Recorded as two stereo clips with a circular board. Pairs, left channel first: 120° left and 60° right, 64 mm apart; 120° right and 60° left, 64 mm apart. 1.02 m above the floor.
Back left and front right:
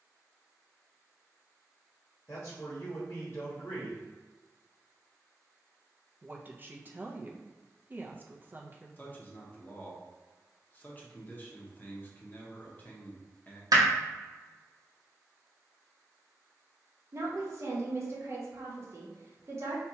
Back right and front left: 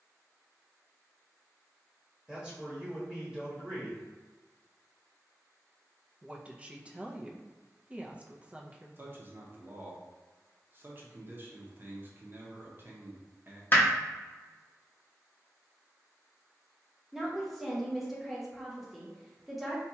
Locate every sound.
2.3 s a man speaking: 135° left, 0.9 m
6.2 s a woman speaking: 5° right, 0.5 m
9.0 s a man speaking: 80° left, 0.8 m
13.7 s hammering: 60° right, 0.8 m
17.1 s a woman speaking: 25° right, 0.9 m